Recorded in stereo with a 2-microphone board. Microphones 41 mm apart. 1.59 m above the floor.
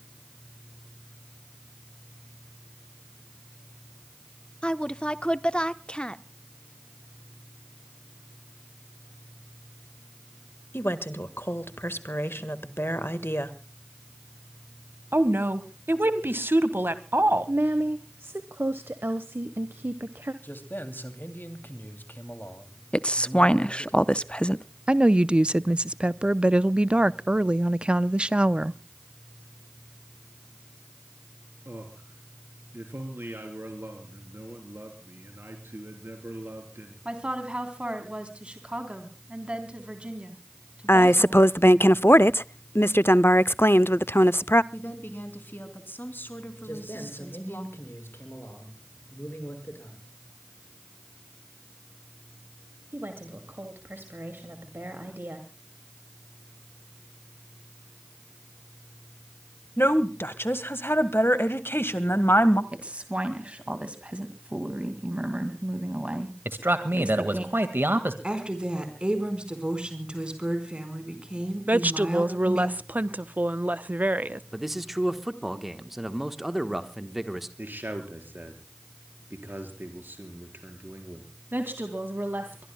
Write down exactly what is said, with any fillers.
I would if I could, but I can't. He went into a cold perspiration at the bare idea. Oh no, it wouldn't be suitable at all. Mammy, sit close to Elsie and keep a careful... Just then, some Indian canoes came along. It's swinish, all this peasant. I know you do, said Missus Pepper, but it'll be dark early on account of the shower. Oh, if only I were alone and no one loved me, and I too had never loved anyone. I thought of how far it was to Chicago, and then to Virginia. To I suppose the bank can afford it, Mister Dunbar exclaimed with a tone of surprise. We then began to feel that some sort of resistance blocked. Just then, some Indian canoes came along, moving with the gun. He went into a cold perspiration at the bare idea. No duchess has had a better education than my mom. It's swinish, all this peasant foolery, he murmured, moving away. It struck me that it was quite the opposite. After that, Abram's devotion to his bird family became... Vegetables were less plentiful and less various. But this is true of football games and of most other rough and vigorous... They shout, I said, because they will soon return to England. Vegetables were less...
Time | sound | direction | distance
4.6 | a woman speaking | 25° left (ahead or behind) | 0.9 m
10.7 | a woman speaking | 80° left | 1.5 m
15.1 | a woman speaking | 65° right (ahead or behind) | 1.6 m
17.5 | a woman speaking | 70° right (ahead or behind) | 1.1 m
20.4 | a man speaking | 60° left (ahead or behind) | 2.5 m
22.9 | a woman speaking | 25° left (ahead or behind) | 0.6 m
24.9 | a woman speaking | 30° right (ahead or behind) | 0.5 m
31.6 | a man speaking | 80° right | 3.5 m
37.0 | a woman speaking | 30° right (ahead or behind) | 3.5 m
40.9 | a woman speaking | 80° left | 0.5 m
44.7 | a woman speaking | 60° left (ahead or behind) | 3 m
46.6 | a man speaking | 80° left | 5.5 m
52.9 | a woman speaking | 65° right (ahead or behind) | 2.5 m
59.8 | a woman speaking | 75° left (ahead or behind) | 1.6 m
62.7 | a woman speaking | 35° right (ahead or behind) | 2 m
66.5 | a man speaking | 70° right (ahead or behind) | 1.8 m
68.2 | a woman speaking | 25° right (ahead or behind) | 4.5 m
71.7 | a woman speaking | 45° right (ahead or behind) | 0.7 m
74.5 | a man speaking | 5° right (ahead or behind) | 1.1 m
77.6 | a man speaking | 55° right (ahead or behind) | 4.5 m
81.5 | a woman speaking | 60° right (ahead or behind) | 2.5 m